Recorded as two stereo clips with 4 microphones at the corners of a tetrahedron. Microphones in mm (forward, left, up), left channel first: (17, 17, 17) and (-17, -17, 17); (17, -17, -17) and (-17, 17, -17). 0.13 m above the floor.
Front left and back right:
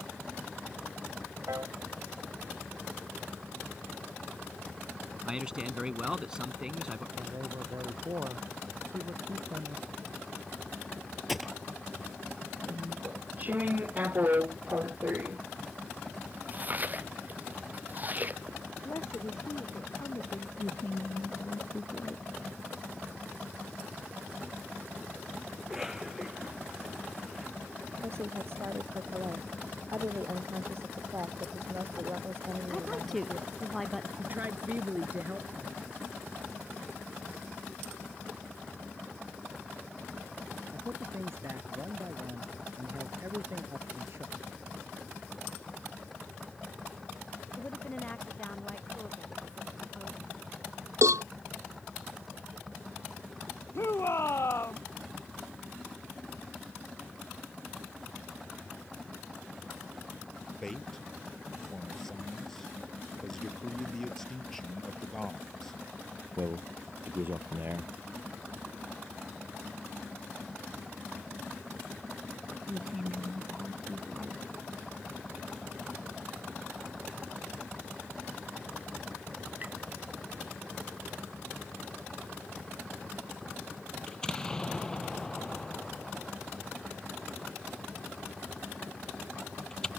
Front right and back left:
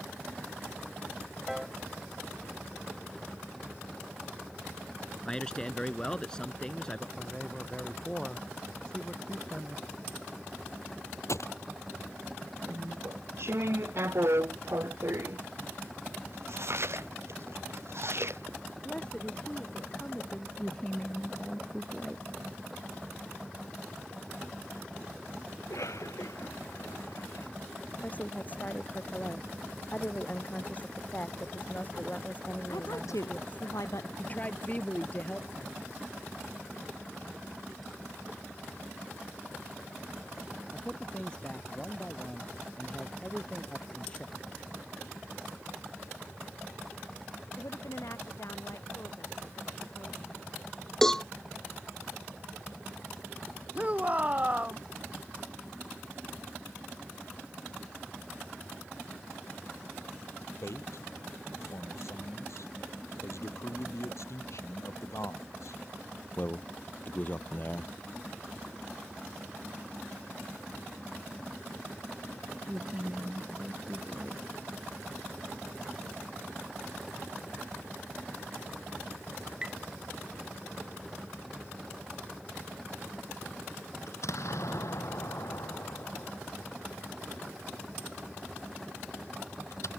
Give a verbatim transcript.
I understand very well that some things I've been over very poor. See what she's done. Chewing Apple Part three. Percy had started to collect, utterly unconscious of the fact that his most relentless enemy was on his heels. Why, but he tried feebly to help. I put the things back one by one and held everything up in check. It would have been an act of downright cruelty. To, um... Fate, form of science, has decreed the extinction of the gods. Well, it goes up in there.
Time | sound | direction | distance
1.5 | a piano | 140° right | ?
5.2 | a man speaking | 90° right | ?
7.2 | a man speaking | 115° right | ?
11.3 | a gunshot | 50° right | ?
12.7 | chewing | 170° left | ?
18.9 | a woman speaking | 25° left | ?
20.6 | a woman speaking | 25° left | ?
25.6 | a cough | 55° right | ?
28.0 | a woman speaking | 100° right | ?
32.7 | a woman speaking | 45° right | ?
34.2 | a woman speaking | 90° right | ?
40.7 | a man speaking | 110° right | ?
47.6 | a woman speaking | 20° right | ?
51.0 | a cowbell | 125° right | ?
53.8 | a shout | 75° left | ?
60.6 | a man speaking | 35° right | ?
66.4 | a man speaking | 90° right | ?
72.7 | a woman speaking | 145° left | ?
79.6 | tapping | 165° right | ?
84.1 | an explosion | 30° right | ?